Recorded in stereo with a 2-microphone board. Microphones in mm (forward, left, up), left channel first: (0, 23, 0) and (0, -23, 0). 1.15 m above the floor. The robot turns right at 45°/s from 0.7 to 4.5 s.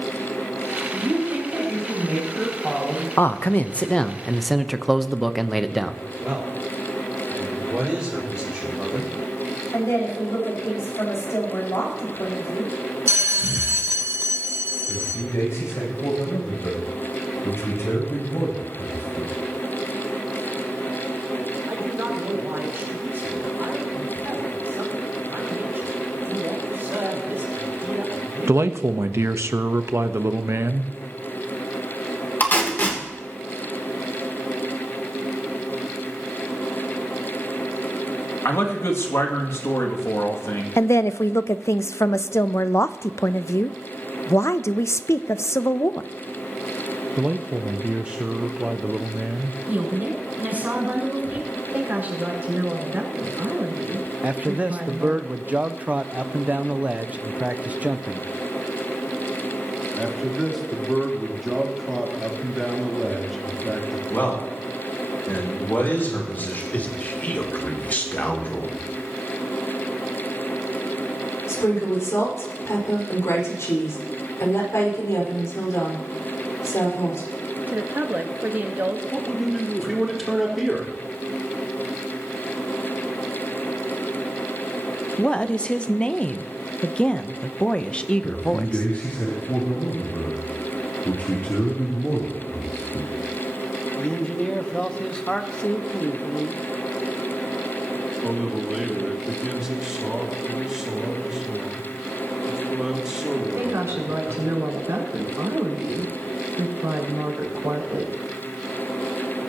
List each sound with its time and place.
0.9 s a woman speaking: 80° right, 7 m; by 3.1 s 20° left, 7 m
3.2 s a man speaking: 120° left, 0.9 m; by 6.0 s straight behind, 0.9 m
6.2 s a man speaking: 25° right (ahead or behind), 5.5 m
9.7 s a woman speaking: 85° left, 5.5 m
13.1 s a bell: 65° right (ahead or behind), 1.7 m
14.9 s a man speaking: 80° left, 7.5 m
21.7 s a man speaking: 55° right (ahead or behind), 7 m
28.5 s a man speaking: 75° right (ahead or behind), 1.0 m
32.4 s tape being pulled: 45° left (ahead or behind), 3 m
38.5 s a man speaking: 75° left (ahead or behind), 2.5 m
40.8 s a woman speaking: 80° left, 0.6 m
47.1 s a man speaking: 20° right (ahead or behind), 0.8 m
49.7 s a woman speaking: 30° right (ahead or behind), 7 m
51.5 s a woman speaking: 45° right (ahead or behind), 6.5 m
54.2 s a man speaking: 30° right (ahead or behind), 0.7 m
60.0 s a man speaking: centre (ahead or behind), 3.5 m
64.1 s a man speaking: 40° left (ahead or behind), 7.5 m
66.7 s a man speaking: 35° left (ahead or behind), 3 m
71.5 s a woman speaking: 80° left, 5 m
77.7 s a woman speaking: 45° right (ahead or behind), 1.3 m
79.1 s a man speaking: 5° left (ahead or behind), 4.5 m
85.2 s a woman speaking: 25° left (ahead or behind), 0.8 m
88.2 s a man speaking: 40° left (ahead or behind), 3.5 m
94.0 s a man speaking: 20° left (ahead or behind), 1.3 m
98.2 s a man speaking: 10° right (ahead or behind), 3 m
103.3 s a woman speaking: 80° right, 5.5 m